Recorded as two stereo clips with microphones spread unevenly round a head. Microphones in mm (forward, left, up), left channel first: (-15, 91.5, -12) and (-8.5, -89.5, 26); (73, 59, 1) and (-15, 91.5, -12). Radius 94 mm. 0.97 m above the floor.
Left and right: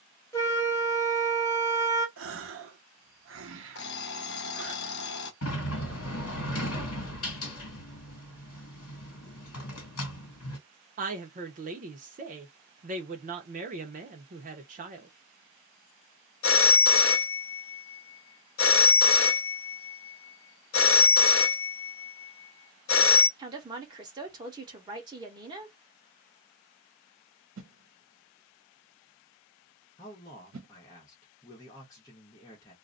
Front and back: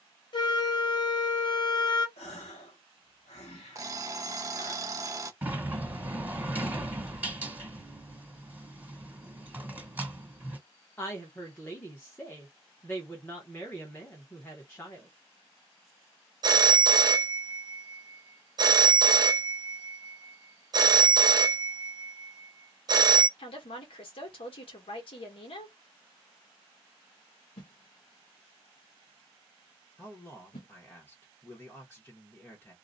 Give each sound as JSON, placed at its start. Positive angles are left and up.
{"t": 0.3, "sound": "a flute", "azimuth_deg": 15, "distance_m": 1.0}
{"t": 2.2, "sound": "a gasp", "azimuth_deg": -65, "distance_m": 0.7}
{"t": 3.8, "sound": "an alarm clock", "azimuth_deg": 105, "distance_m": 0.6}
{"t": 5.4, "sound": "a sliding door", "azimuth_deg": 85, "distance_m": 1.5}
{"t": 11.0, "sound": "a woman speaking", "azimuth_deg": -95, "distance_m": 0.7}
{"t": 16.4, "sound": "a phone ringing", "azimuth_deg": 110, "distance_m": 0.6}
{"t": 23.4, "sound": "a woman speaking", "azimuth_deg": -15, "distance_m": 1.1}
{"t": 27.6, "sound": "a whoosh", "azimuth_deg": -70, "distance_m": 1.0}
{"t": 30.0, "sound": "a man speaking", "azimuth_deg": 50, "distance_m": 1.0}